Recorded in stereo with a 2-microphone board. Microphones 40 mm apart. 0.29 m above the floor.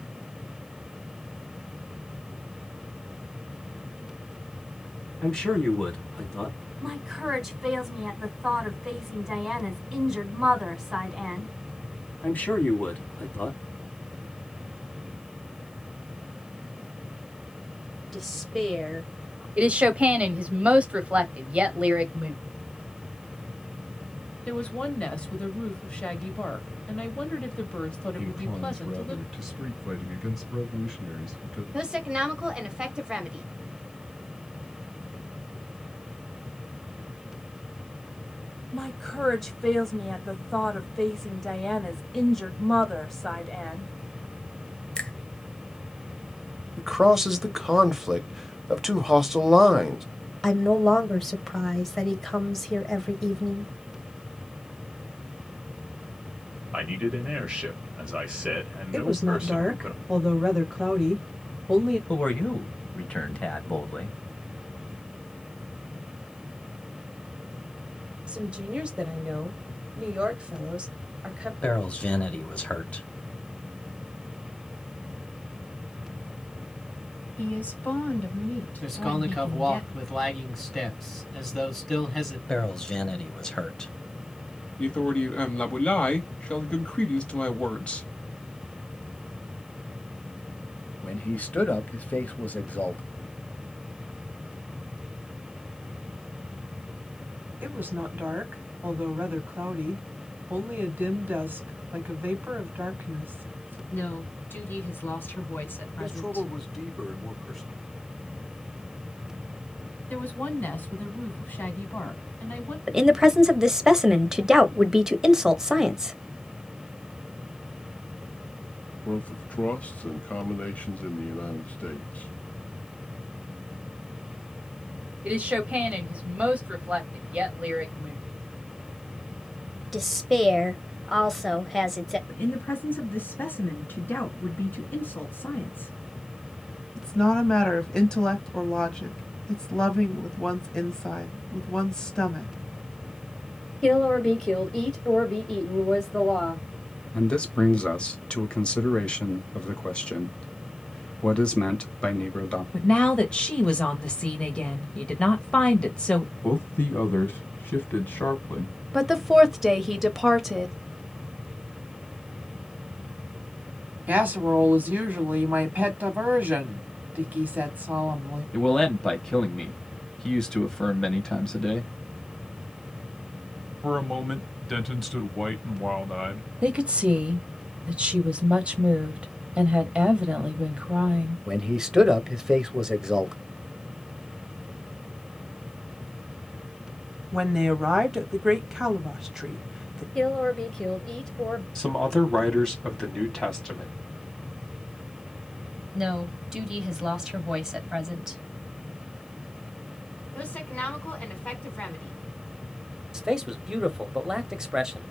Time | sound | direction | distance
5.2 | a man speaking | 15° left (ahead or behind) | 2.5 m
6.8 | a woman speaking | 5° right (ahead or behind) | 2.5 m
12.2 | a man speaking | 40° left (ahead or behind) | 1.9 m
18.1 | a woman speaking | centre (ahead or behind) | 1.4 m
19.6 | a woman speaking | 35° right (ahead or behind) | 1.0 m
24.5 | a woman speaking | 25° left (ahead or behind) | 1.5 m
28.2 | a man speaking | centre (ahead or behind) | 2.5 m
31.7 | a woman speaking | 20° right (ahead or behind) | 1.4 m
38.7 | a woman speaking | 5° left (ahead or behind) | 1.3 m
45.0 | a finger snap | 20° left (ahead or behind) | 0.9 m
46.8 | a man speaking | 10° right (ahead or behind) | 0.9 m
50.4 | a woman speaking | 5° left (ahead or behind) | 1.3 m
56.7 | a man speaking | 20° right (ahead or behind) | 1.6 m
58.9 | a woman speaking | 5° right (ahead or behind) | 1.0 m
62.1 | a man speaking | 30° left (ahead or behind) | 1.5 m
68.3 | a woman speaking | 30° right (ahead or behind) | 1.3 m
71.6 | a man speaking | 30° left (ahead or behind) | 1.4 m
77.4 | a woman speaking | 45° left (ahead or behind) | 2.5 m
78.8 | a man speaking | 5° left (ahead or behind) | 2.5 m
82.5 | a man speaking | 15° left (ahead or behind) | 1.1 m
84.8 | a man speaking | 25° left (ahead or behind) | 1.1 m
91.0 | a man speaking | 40° left (ahead or behind) | 1.2 m
97.6 | a woman speaking | 50° right (ahead or behind) | 1.9 m
103.9 | a woman speaking | 60° left (ahead or behind) | 2 m
106.0 | a man speaking | centre (ahead or behind) | 2.5 m
110.1 | a woman speaking | 50° left (ahead or behind) | 2.5 m
112.9 | a woman speaking | 15° right (ahead or behind) | 0.9 m
119.0 | a man speaking | 35° left (ahead or behind) | 1.2 m
125.2 | a woman speaking | 35° right (ahead or behind) | 1.6 m
129.9 | a woman speaking | 5° right (ahead or behind) | 1.0 m
132.3 | a woman speaking | 55° left (ahead or behind) | 2 m
137.0 | a woman speaking | 15° left (ahead or behind) | 1.7 m
143.8 | a woman speaking | 15° left (ahead or behind) | 1.4 m
147.1 | a man speaking | 25° left (ahead or behind) | 1.1 m
152.7 | a woman speaking | 20° left (ahead or behind) | 1.0 m
156.4 | a man speaking | 55° left (ahead or behind) | 1.7 m
158.9 | a woman speaking | 10° right (ahead or behind) | 0.9 m
164.1 | a woman speaking | 45° right (ahead or behind) | 1.5 m
168.5 | a man speaking | 15° left (ahead or behind) | 1.6 m
173.8 | a man speaking | centre (ahead or behind) | 1.4 m
176.6 | a woman speaking | 30° right (ahead or behind) | 1.2 m
181.5 | a man speaking | 15° right (ahead or behind) | 0.9 m
187.3 | a woman speaking | 10° right (ahead or behind) | 1.7 m
190.2 | a woman speaking | 15° left (ahead or behind) | 1.1 m
191.8 | a man speaking | 15° left (ahead or behind) | 2 m
195.9 | a woman speaking | 10° right (ahead or behind) | 1.9 m
200.3 | a woman speaking | 30° left (ahead or behind) | 2 m
203.1 | a man speaking | 20° right (ahead or behind) | 1.0 m